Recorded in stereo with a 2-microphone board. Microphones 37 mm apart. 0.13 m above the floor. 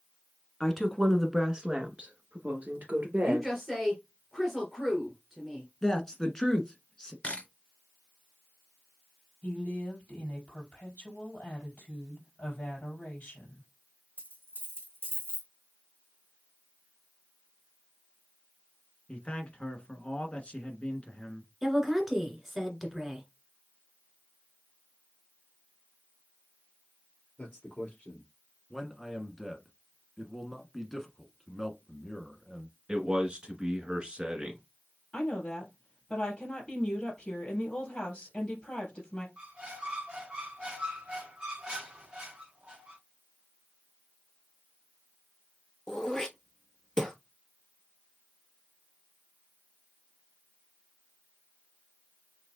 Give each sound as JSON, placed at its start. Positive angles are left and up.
{"t": 0.6, "sound": "a woman speaking", "side_deg": 15, "distance_m": 1.1}
{"t": 3.2, "sound": "a woman speaking", "side_deg": 5, "distance_m": 1.9}
{"t": 5.8, "sound": "a woman speaking", "side_deg": 15, "distance_m": 1.3}
{"t": 7.2, "sound": "a camera shutter", "side_deg": 30, "distance_m": 1.8}
{"t": 9.4, "sound": "a woman speaking", "side_deg": 45, "distance_m": 4.0}
{"t": 14.2, "sound": "a dropped coin", "side_deg": -60, "distance_m": 1.8}
{"t": 19.1, "sound": "a man speaking", "side_deg": 30, "distance_m": 1.4}
{"t": 21.6, "sound": "a woman speaking", "side_deg": -5, "distance_m": 1.9}
{"t": 27.4, "sound": "a man speaking", "side_deg": 35, "distance_m": 3.0}
{"t": 28.7, "sound": "a man speaking", "side_deg": 0, "distance_m": 1.2}
{"t": 32.9, "sound": "a man speaking", "side_deg": -25, "distance_m": 1.5}
{"t": 35.1, "sound": "a woman speaking", "side_deg": 30, "distance_m": 3.5}
{"t": 39.4, "sound": "a squeak", "side_deg": -30, "distance_m": 1.5}
{"t": 45.9, "sound": "throat clearing", "side_deg": 15, "distance_m": 0.9}